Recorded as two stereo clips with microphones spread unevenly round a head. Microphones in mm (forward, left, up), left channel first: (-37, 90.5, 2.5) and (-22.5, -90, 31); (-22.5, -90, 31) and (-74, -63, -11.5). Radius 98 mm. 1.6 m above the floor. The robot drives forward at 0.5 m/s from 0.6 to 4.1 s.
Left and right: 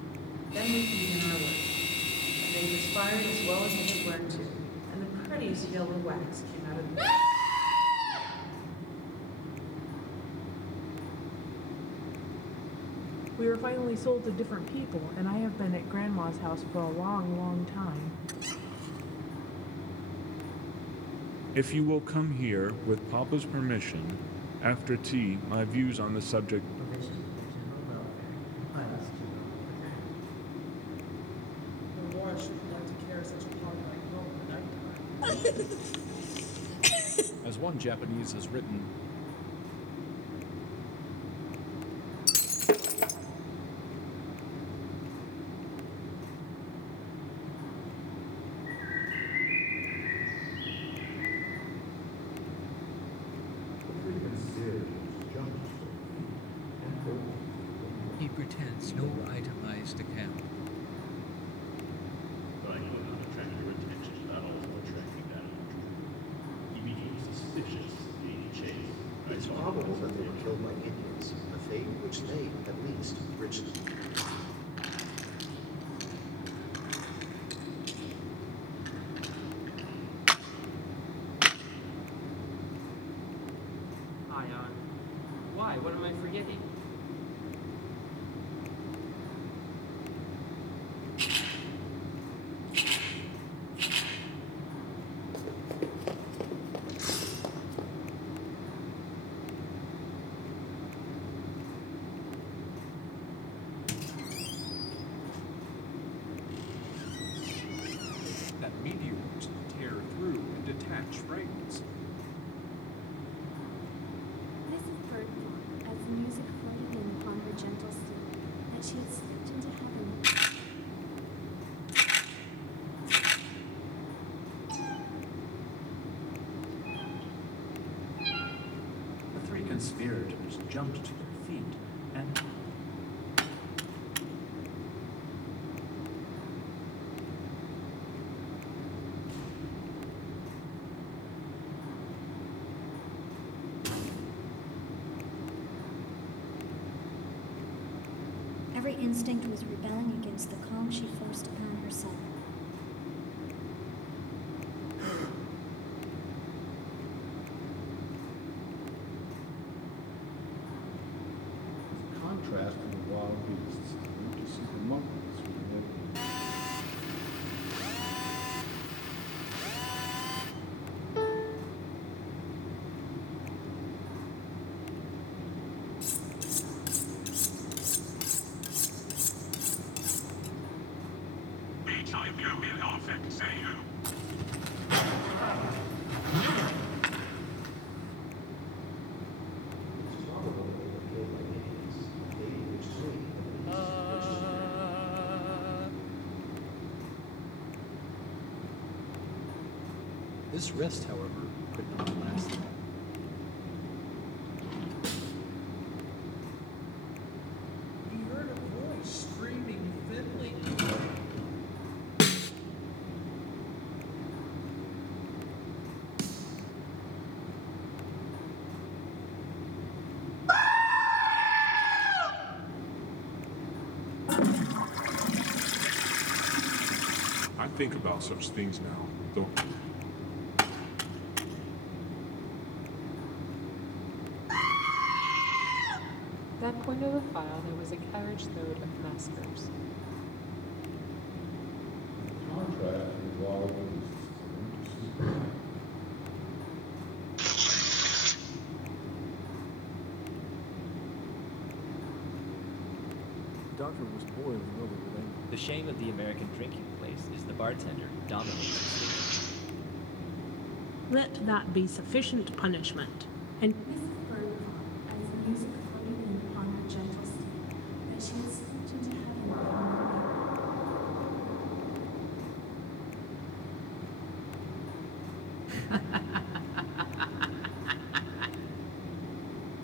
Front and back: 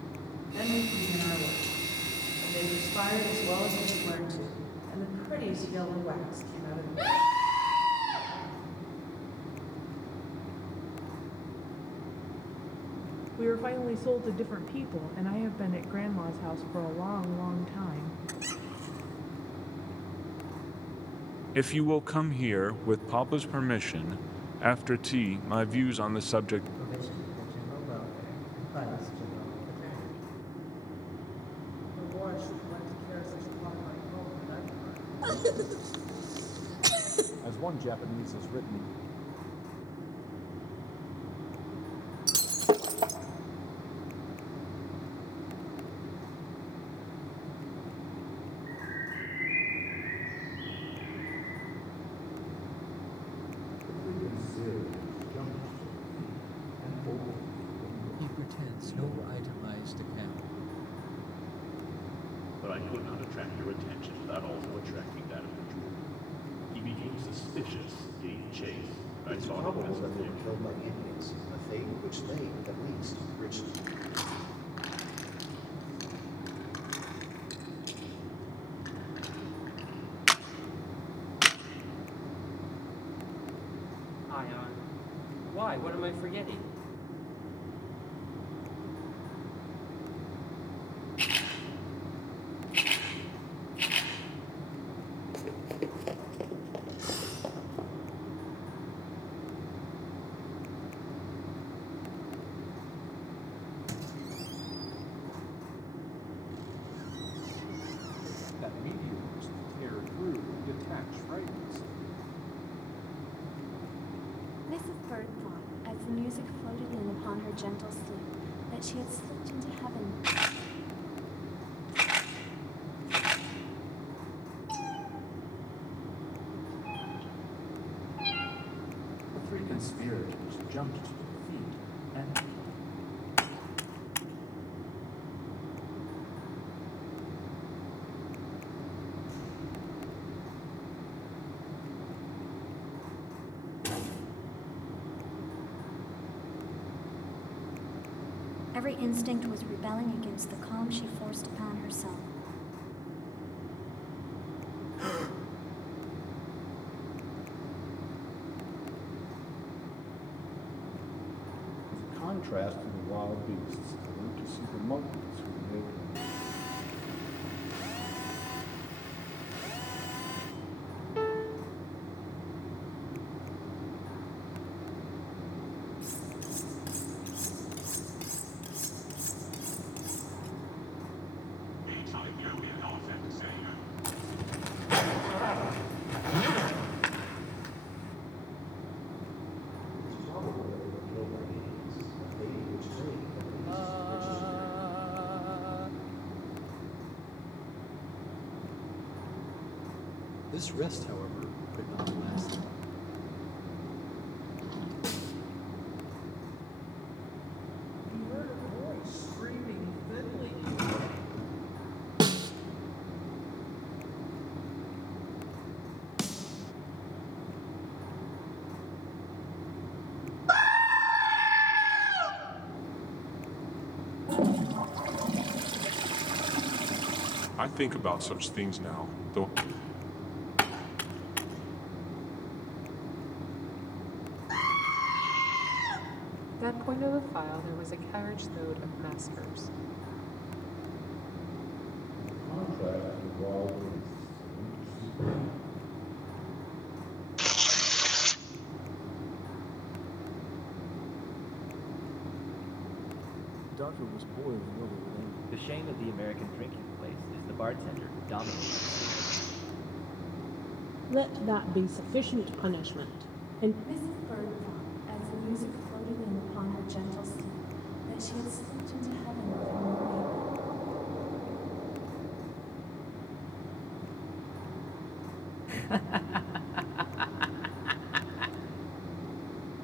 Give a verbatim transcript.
Then we can begin our work. And they perspired as well as they had learned to, and the prettiest yellow wax came out of the We were finally sold to different people, and I have been at Grandma's house for a long, long time. If you will come here, with Papa's permission, after tea, my views on the subject... As one Japanese has written... He pretends no itemized account. But I could not attract your attention without also attracting that of He became suspicious, being chased. It is probable that they were killed by Indians, a fate which they, at least, richly. Ion. Why? What am I forgetting? Gentle sleep, that she had slipped into heaven. The three conspirators jumped to their feet and... Every instinct was rebelling against the calm she forced upon herself. In contrast to the wild beasts, I went to see the monkeys who lived in This rest, however, could not last long. He heard a voice screaming thinly. I think about such things now, though. At that point of the file, there was a carriage load of maskers. Contrast with wild The doctor was boiling over with anger. The shame of the American drinking place is the bartender who dominates the scene. Let that be sufficient punishment. And Missus Birdclaw, as the music floated in upon her gentle sleep, that she had slipped into heaven from her baby.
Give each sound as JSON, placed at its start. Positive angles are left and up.
{"t": 0.5, "sound": "a woman speaking", "azimuth_deg": -5, "distance_m": 9.5}
{"t": 7.0, "sound": "a scream", "azimuth_deg": -10, "distance_m": 5.0}
{"t": 13.4, "sound": "a woman speaking", "azimuth_deg": 20, "distance_m": 0.8}
{"t": 18.3, "sound": "a squeak", "azimuth_deg": -145, "distance_m": 2.0}
{"t": 21.6, "sound": "a man speaking", "azimuth_deg": -90, "distance_m": 0.6}
{"t": 26.8, "sound": "a man speaking", "azimuth_deg": -55, "distance_m": 7.0}
{"t": 31.9, "sound": "a woman speaking", "azimuth_deg": 35, "distance_m": 4.0}
{"t": 35.2, "sound": "a cough", "azimuth_deg": 150, "distance_m": 0.9}
{"t": 37.4, "sound": "a man speaking", "azimuth_deg": 45, "distance_m": 0.6}
{"t": 42.3, "sound": "breaking glass", "azimuth_deg": 100, "distance_m": 1.0}
{"t": 48.7, "sound": "a bird", "azimuth_deg": 20, "distance_m": 7.0}
{"t": 53.9, "sound": "a man speaking", "azimuth_deg": 15, "distance_m": 6.5}
{"t": 58.2, "sound": "a man speaking", "azimuth_deg": 130, "distance_m": 1.2}
{"t": 62.6, "sound": "a man speaking", "azimuth_deg": -105, "distance_m": 5.0}
{"t": 69.3, "sound": "a man speaking", "azimuth_deg": -10, "distance_m": 6.0}
{"t": 73.7, "sound": "crushing", "azimuth_deg": -30, "distance_m": 7.5}
{"t": 80.3, "sound": "a camera shutter", "azimuth_deg": -20, "distance_m": 0.5}
{"t": 84.3, "sound": "a man speaking", "azimuth_deg": -75, "distance_m": 3.5}
{"t": 91.2, "sound": "a camera shutter", "azimuth_deg": -80, "distance_m": 5.5}
{"t": 95.3, "sound": "running footsteps", "azimuth_deg": -55, "distance_m": 1.9}
{"t": 96.9, "sound": "a dropped coin", "azimuth_deg": 15, "distance_m": 7.0}
{"t": 103.9, "sound": "a squeak", "azimuth_deg": 70, "distance_m": 0.6}
{"t": 108.6, "sound": "a man speaking", "azimuth_deg": 40, "distance_m": 1.7}
{"t": 114.7, "sound": "a woman speaking", "azimuth_deg": -100, "distance_m": 3.0}
{"t": 120.2, "sound": "a camera shutter", "azimuth_deg": 55, "distance_m": 0.9}
{"t": 124.7, "sound": "a cat meowing", "azimuth_deg": -85, "distance_m": 7.5}
{"t": 129.3, "sound": "a man speaking", "azimuth_deg": 5, "distance_m": 4.0}
{"t": 132.3, "sound": "typing on a keyboard", "azimuth_deg": -55, "distance_m": 0.6}
{"t": 139.3, "sound": "an explosion", "azimuth_deg": -20, "distance_m": 8.0}
{"t": 143.8, "sound": "a door slam", "azimuth_deg": -70, "distance_m": 3.5}
{"t": 148.7, "sound": "a woman speaking", "azimuth_deg": -135, "distance_m": 3.5}
{"t": 155.0, "sound": "a gasp", "azimuth_deg": -110, "distance_m": 3.0}
{"t": 161.9, "sound": "a man speaking", "azimuth_deg": -65, "distance_m": 2.5}
{"t": 166.2, "sound": "a phone buzzing", "azimuth_deg": 5, "distance_m": 2.0}
{"t": 171.2, "sound": "a piano", "azimuth_deg": 15, "distance_m": 0.5}
{"t": 176.0, "sound": "cutlery clinking", "azimuth_deg": 25, "distance_m": 1.8}
{"t": 181.9, "sound": "whispering", "azimuth_deg": 100, "distance_m": 0.7}
{"t": 184.0, "sound": "a zipper", "azimuth_deg": -75, "distance_m": 5.5}
{"t": 190.0, "sound": "a man speaking", "azimuth_deg": -35, "distance_m": 7.0}
{"t": 193.7, "sound": "singing", "azimuth_deg": 140, "distance_m": 0.9}
{"t": 200.5, "sound": "a man speaking", "azimuth_deg": -15, "distance_m": 1.9}
{"t": 201.9, "sound": "a drawer", "azimuth_deg": -170, "distance_m": 1.0}
{"t": 205.0, "sound": "a snare drum", "azimuth_deg": -50, "distance_m": 2.5}
{"t": 208.1, "sound": "a woman speaking", "azimuth_deg": 30, "distance_m": 3.5}
{"t": 210.6, "sound": "a rattle", "azimuth_deg": 30, "distance_m": 6.0}
{"t": 212.2, "sound": "a snare drum", "azimuth_deg": 125, "distance_m": 0.7}
{"t": 216.2, "sound": "a snare drum", "azimuth_deg": -125, "distance_m": 0.6}
{"t": 220.5, "sound": "a scream", "azimuth_deg": -160, "distance_m": 4.0}
{"t": 224.3, "sound": "a toilet flushing", "azimuth_deg": 110, "distance_m": 0.5}
{"t": 227.6, "sound": "a man speaking", "azimuth_deg": -115, "distance_m": 2.5}
{"t": 229.6, "sound": "typing on a keyboard", "azimuth_deg": -15, "distance_m": 1.1}
{"t": 234.5, "sound": "a scream", "azimuth_deg": -10, "distance_m": 2.5}
{"t": 236.5, "sound": "a woman speaking", "azimuth_deg": -155, "distance_m": 3.5}
{"t": 242.2, "sound": "a man speaking", "azimuth_deg": 30, "distance_m": 7.5}
{"t": 245.2, "sound": "a thud", "azimuth_deg": 20, "distance_m": 5.0}
{"t": 247.4, "sound": "tearing paper", "azimuth_deg": -105, "distance_m": 1.0}
{"t": 253.7, "sound": "a man speaking", "azimuth_deg": 175, "distance_m": 1.1}
{"t": 255.5, "sound": "a man speaking", "azimuth_deg": 30, "distance_m": 1.0}
{"t": 258.4, "sound": "tearing paper", "azimuth_deg": -40, "distance_m": 10.0}
{"t": 261.1, "sound": "a woman speaking", "azimuth_deg": 100, "distance_m": 0.6}
{"t": 263.9, "sound": "a woman speaking", "azimuth_deg": -55, "distance_m": 9.5}
{"t": 269.5, "sound": "an explosion", "azimuth_deg": 100, "distance_m": 0.8}
{"t": 275.7, "sound": "laughter", "azimuth_deg": -65, "distance_m": 2.0}